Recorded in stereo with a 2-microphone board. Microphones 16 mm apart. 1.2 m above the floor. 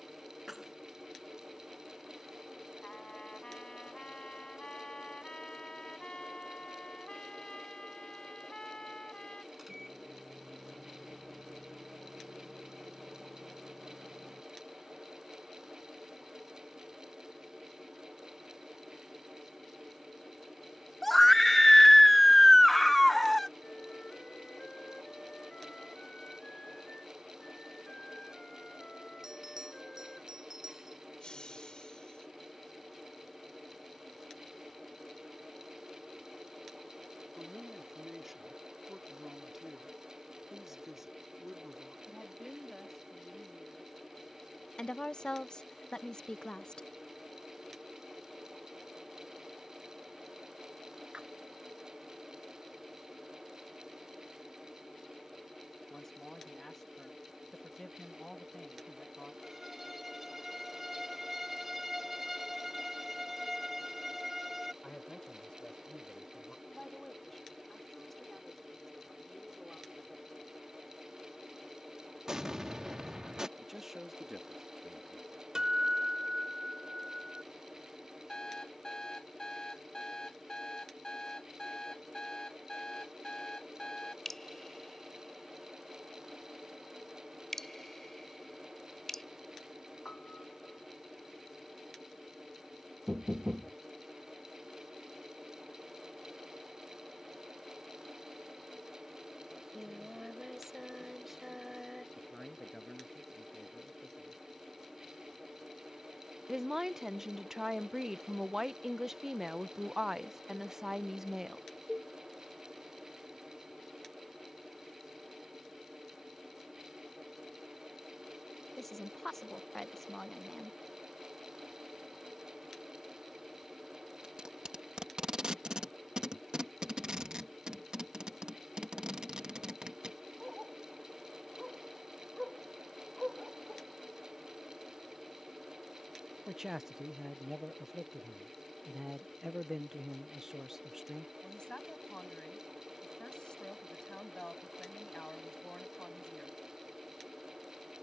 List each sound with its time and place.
0.5 s keys jangling: 15° right (ahead or behind)
2.8 s a trumpet: 75° left (ahead or behind)
9.5 s a microwave: 15° right (ahead or behind)
21.0 s a scream: 15° left (ahead or behind)
23.6 s a flute: 75° left (ahead or behind)
29.2 s a bell: 40° right (ahead or behind)
31.2 s laughter: 65° left (ahead or behind)
37.4 s a man speaking: 25° right (ahead or behind)
42.1 s a woman speaking: 15° left (ahead or behind)
44.8 s a woman speaking: 65° left (ahead or behind)
51.1 s a splash: 80° right
55.9 s a man speaking: 20° left (ahead or behind)
59.4 s a violin: 20° right (ahead or behind)
64.8 s a man speaking: 75° left (ahead or behind)
66.7 s a woman speaking: 15° left (ahead or behind)
72.3 s an explosion: 45° right (ahead or behind)
73.6 s a man speaking: 25° right (ahead or behind)
75.5 s a guitar: 55° right (ahead or behind)
78.3 s an alarm clock: 50° left (ahead or behind)
84.2 s dripping: 20° left (ahead or behind)
90.0 s a piano: 75° left (ahead or behind)
93.1 s knocking: 70° right (ahead or behind)
99.5 s singing: 15° right (ahead or behind)
102.2 s a man speaking: 20° left (ahead or behind)
106.5 s a woman speaking: 25° right (ahead or behind)
111.9 s a cowbell: 50° left (ahead or behind)
118.8 s a woman speaking: 15° left (ahead or behind)
124.2 s tape being pulled: 60° right (ahead or behind)
130.4 s a dog barking: 5° left (ahead or behind)
136.5 s a man speaking: 25° right (ahead or behind)
141.4 s a woman speaking: 60° left (ahead or behind)